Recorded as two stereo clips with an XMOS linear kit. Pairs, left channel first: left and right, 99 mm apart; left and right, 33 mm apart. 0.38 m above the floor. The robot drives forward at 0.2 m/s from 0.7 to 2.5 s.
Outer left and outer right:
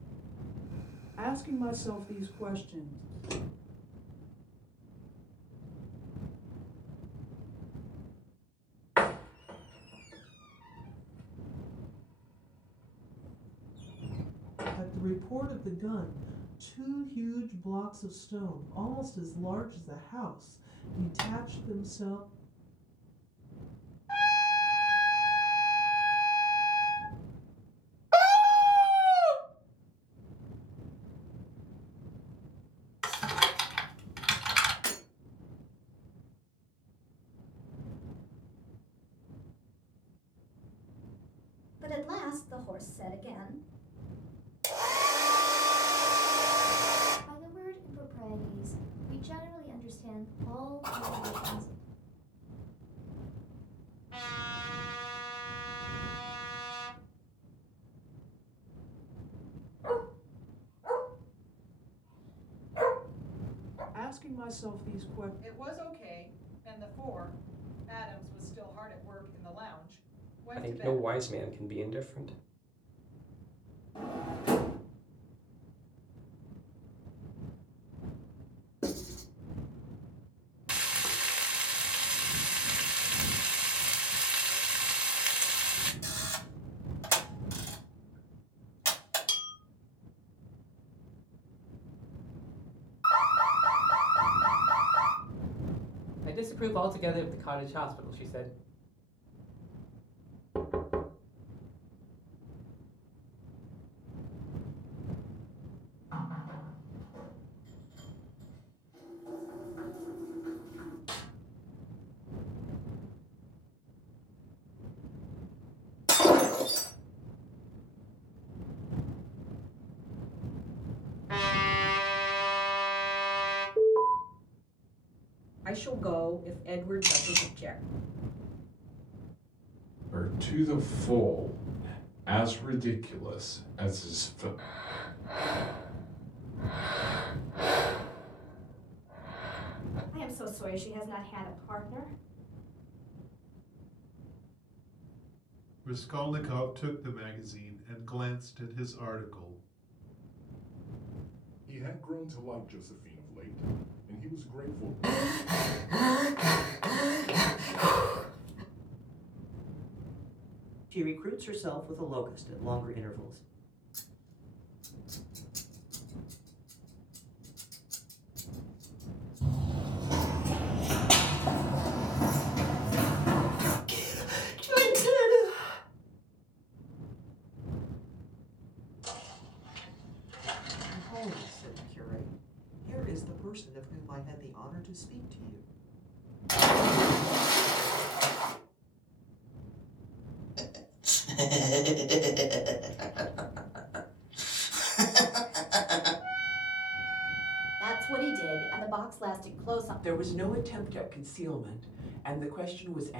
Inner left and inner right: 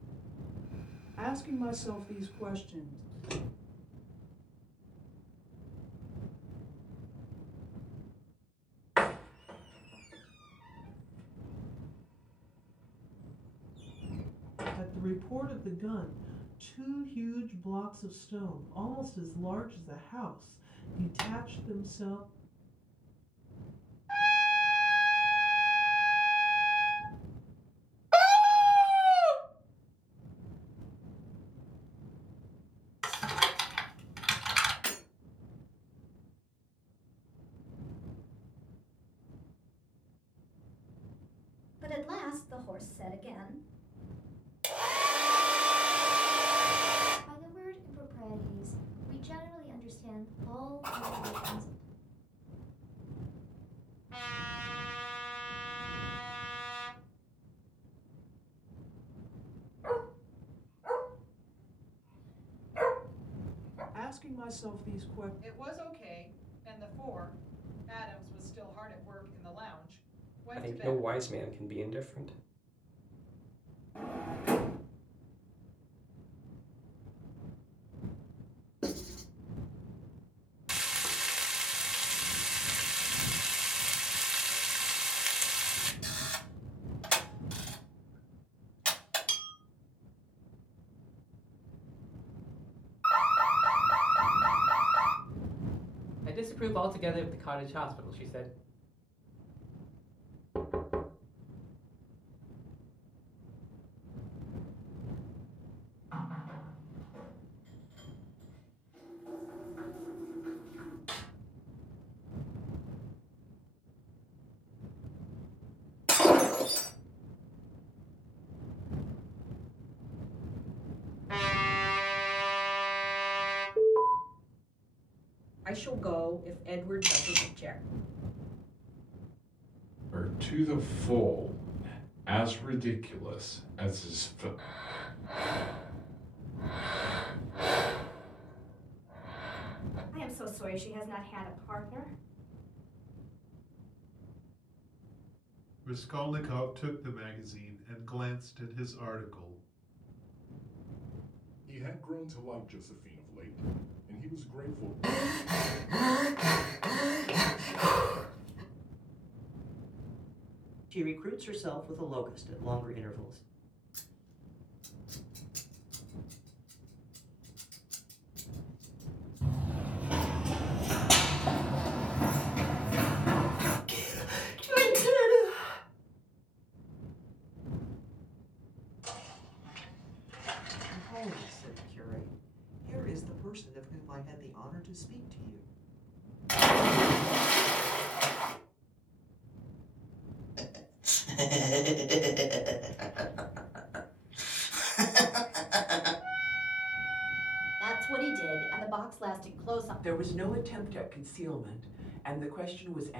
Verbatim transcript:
asking myself these questions. At the report of the gun, two huge blocks of stone, almost as large as a house, detached themselves. But at last the horse said again, by the word improprieties, we generally understand all violations. Asking myself these questions. It was okay, and the four, Adams was still hard at work in the lounge. I think no wise man can be indifferent. I disapprove altogether of the cottage hospital, she said. I shall go if Edward doesn't object. Or to the full, as ridiculous as his film. I am so sorry she has not had a partner. Raskolnikov took the magazine and glanced at his article. He had grown to like Josephine of late, and he was grateful. She recruits herself with a locust at longer intervals. Person of whom I had the honor to speak to you. That's what he did, and the box lasted close up. There was no attempt at concealment, and the question was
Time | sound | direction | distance
1.2 | a woman speaking | 20° right (ahead or behind) | 0.8 m
3.1 | scissors | 40° left (ahead or behind) | 1.8 m
9.0 | a door slam | 15° left (ahead or behind) | 0.9 m
14.8 | a woman speaking | 40° left (ahead or behind) | 1.9 m
21.2 | tapping | 15° left (ahead or behind) | 0.9 m
24.1 | a trumpet | 30° left (ahead or behind) | 1.3 m
28.1 | a scream | 15° right (ahead or behind) | 1.1 m
33.0 | typing on a keyboard | centre (ahead or behind) | 0.7 m
34.8 | breaking glass | 35° left (ahead or behind) | 1.1 m
41.8 | a woman speaking | 30° left (ahead or behind) | 1.6 m
44.6 | a hair dryer | 35° right (ahead or behind) | 0.6 m
47.3 | a woman speaking | 15° left (ahead or behind) | 1.2 m
50.8 | a zipper | 50° left (ahead or behind) | 2.5 m
54.1 | a trumpet | 60° left (ahead or behind) | 3 m
59.8 | a dog barking | 70° left (ahead or behind) | 1.6 m
63.9 | a woman speaking | 10° right (ahead or behind) | 0.8 m
65.4 | a woman speaking | 20° left (ahead or behind) | 2.5 m
70.6 | a man speaking | 5° right (ahead or behind) | 1.2 m
74.0 | a drawer | 60° left (ahead or behind) | 1.0 m
78.8 | writing | 30° left (ahead or behind) | 1.8 m
80.7 | frying | 10° right (ahead or behind) | 0.5 m
86.0 | a camera shutter | 30° left (ahead or behind) | 2.0 m
89.3 | a bell | 50° left (ahead or behind) | 1.4 m
93.0 | an alarm | 50° left (ahead or behind) | 1.0 m
96.2 | a man speaking | 30° left (ahead or behind) | 1.1 m
100.5 | knocking | centre (ahead or behind) | 0.6 m
106.1 | a running tap | 45° left (ahead or behind) | 1.5 m
111.1 | a snare drum | 55° left (ahead or behind) | 2.5 m
116.1 | breaking glass | 45° left (ahead or behind) | 2.5 m
121.3 | a trumpet | 5° left (ahead or behind) | 2 m
123.8 | an alarm | 30° left (ahead or behind) | 2.5 m
125.7 | a woman speaking | 15° left (ahead or behind) | 1.1 m
127.0 | a camera shutter | 25° right (ahead or behind) | 0.8 m
130.1 | a man speaking | 45° left (ahead or behind) | 2.0 m
134.6 | breathing | 10° right (ahead or behind) | 1.0 m
140.1 | a woman speaking | 65° left (ahead or behind) | 2 m
145.8 | a man speaking | centre (ahead or behind) | 1.7 m
151.7 | a man speaking | 15° left (ahead or behind) | 0.9 m
155.0 | breathing | 20° left (ahead or behind) | 0.9 m
160.9 | a man speaking | 20° right (ahead or behind) | 1.0 m
163.9 | scissors | 40° left (ahead or behind) | 1.3 m
169.4 | running footsteps | 65° right (ahead or behind) | 0.8 m
173.9 | a sneeze | 50° left (ahead or behind) | 1.7 m
179.0 | knocking | 60° left (ahead or behind) | 2.5 m
180.9 | a woman speaking | 20° left (ahead or behind) | 1.1 m
186.5 | a splash | 50° left (ahead or behind) | 0.9 m
190.6 | laughter | 60° left (ahead or behind) | 1.8 m
196.2 | a trumpet | 10° right (ahead or behind) | 1.4 m
197.8 | a woman speaking | 35° left (ahead or behind) | 2 m
200.0 | a woman speaking | 55° left (ahead or behind) | 3 m